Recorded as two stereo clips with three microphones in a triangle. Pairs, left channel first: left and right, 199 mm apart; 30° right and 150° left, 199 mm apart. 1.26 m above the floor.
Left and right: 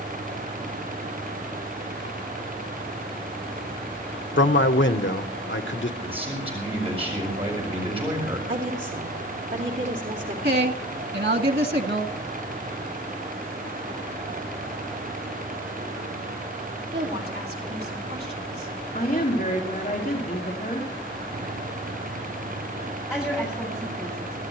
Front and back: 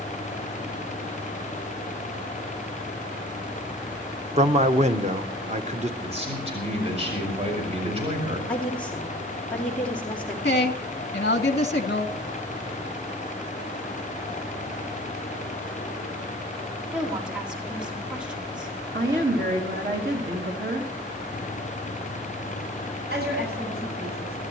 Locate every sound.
4.4 s a man speaking: 100° left, 0.9 m
6.0 s a man speaking: 150° right, 5.5 m
8.5 s a woman speaking: 115° right, 2.5 m
10.4 s a woman speaking: 65° right, 1.6 m
16.9 s a woman speaking: 125° right, 3.5 m
18.9 s a woman speaking: 135° left, 2.5 m
23.1 s a woman speaking: 175° right, 7.5 m